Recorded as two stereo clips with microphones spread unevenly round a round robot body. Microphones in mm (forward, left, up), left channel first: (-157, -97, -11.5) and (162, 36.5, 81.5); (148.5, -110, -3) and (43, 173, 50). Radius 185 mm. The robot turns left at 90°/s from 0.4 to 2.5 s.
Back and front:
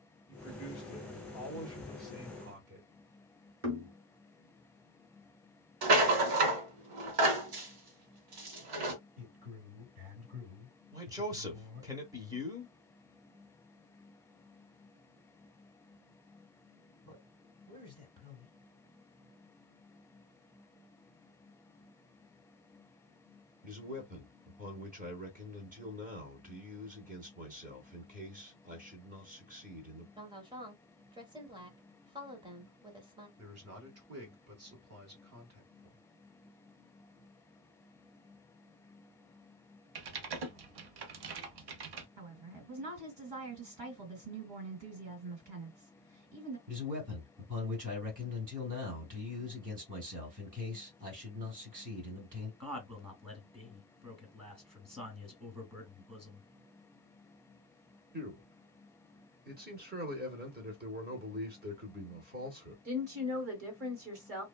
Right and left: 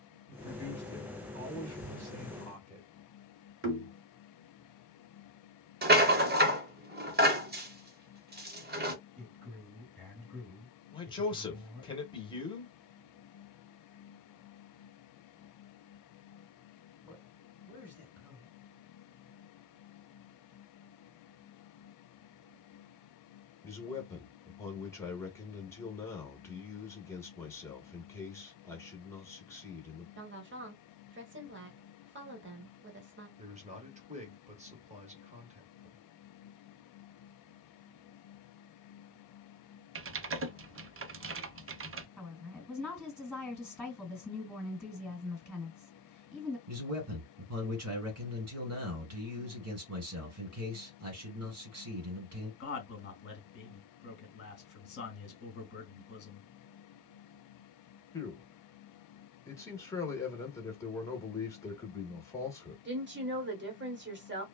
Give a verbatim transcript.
Reduced it. Always from the same pocket. It grew and grew. Why, Joseph, can it be you? What? Where's that pony? It is a weapon upon which I reckoned until now to use against myself in case I should not succeed in the... Jean Valjean, dressed in black, followed them with a smile. There is not a twig but supplies a contact point. However, it was not his desire to stifle this newborn enthusiasm of Kenneth's. Even the... It is a weapon upon which I reckoned until now to use against myself in case I should not succeed in obtaining... God will not let it be, broke at last from Sonia's overburdened bosom. Phew. It seems fairly evident that if there were no beliefs, there could be no falsehood. Didn't you know the difference yourself?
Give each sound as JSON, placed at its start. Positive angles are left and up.
{"t": 0.3, "sound": "a man speaking", "azimuth_deg": -120, "distance_m": 1.5}
{"t": 3.6, "sound": "knocking", "azimuth_deg": 80, "distance_m": 1.1}
{"t": 5.8, "sound": "a rattle", "azimuth_deg": 50, "distance_m": 0.9}
{"t": 9.2, "sound": "a man speaking", "azimuth_deg": 15, "distance_m": 2.0}
{"t": 10.9, "sound": "a man speaking", "azimuth_deg": -80, "distance_m": 0.9}
{"t": 17.0, "sound": "a man speaking", "azimuth_deg": 20, "distance_m": 2.0}
{"t": 23.6, "sound": "a man speaking", "azimuth_deg": -45, "distance_m": 1.1}
{"t": 30.2, "sound": "a woman speaking", "azimuth_deg": 115, "distance_m": 1.0}
{"t": 33.4, "sound": "a man speaking", "azimuth_deg": 45, "distance_m": 1.2}
{"t": 40.0, "sound": "typing on a keyboard", "azimuth_deg": 55, "distance_m": 0.6}
{"t": 42.2, "sound": "a woman speaking", "azimuth_deg": 15, "distance_m": 1.9}
{"t": 46.7, "sound": "a man speaking", "azimuth_deg": 95, "distance_m": 1.7}
{"t": 52.6, "sound": "a man speaking", "azimuth_deg": -60, "distance_m": 1.3}
{"t": 58.1, "sound": "a man speaking", "azimuth_deg": -40, "distance_m": 1.1}
{"t": 62.9, "sound": "a woman speaking", "azimuth_deg": 70, "distance_m": 1.3}